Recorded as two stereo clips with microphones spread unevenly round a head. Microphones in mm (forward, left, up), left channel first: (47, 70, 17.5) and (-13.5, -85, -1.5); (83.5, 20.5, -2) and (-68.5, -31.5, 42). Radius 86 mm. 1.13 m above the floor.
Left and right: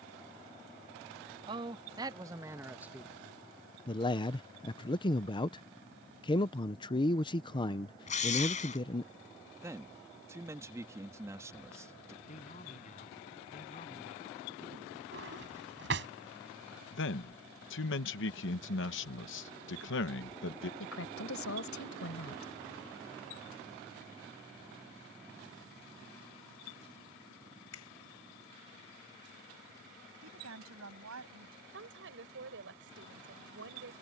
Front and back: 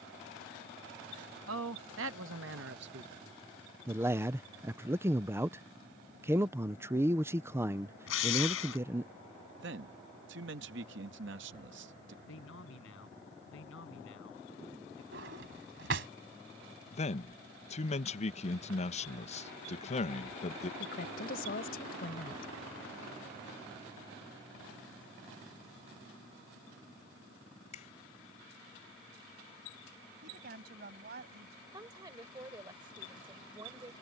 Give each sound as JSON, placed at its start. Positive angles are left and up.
{"t": 1.5, "sound": "a man speaking", "azimuth_deg": -175}
{"t": 3.9, "sound": "a man speaking", "azimuth_deg": 105}
{"t": 8.1, "sound": "a drill", "azimuth_deg": 20}
{"t": 9.6, "sound": "a man speaking", "azimuth_deg": 170}
{"t": 12.2, "sound": "a man speaking", "azimuth_deg": 20}
{"t": 15.1, "sound": "a drawer", "azimuth_deg": -145}
{"t": 16.9, "sound": "a man speaking", "azimuth_deg": 60}
{"t": 20.8, "sound": "a woman speaking", "azimuth_deg": 60}
{"t": 27.7, "sound": "a finger snap", "azimuth_deg": 75}
{"t": 30.2, "sound": "a woman speaking", "azimuth_deg": -125}
{"t": 31.7, "sound": "a woman speaking", "azimuth_deg": -95}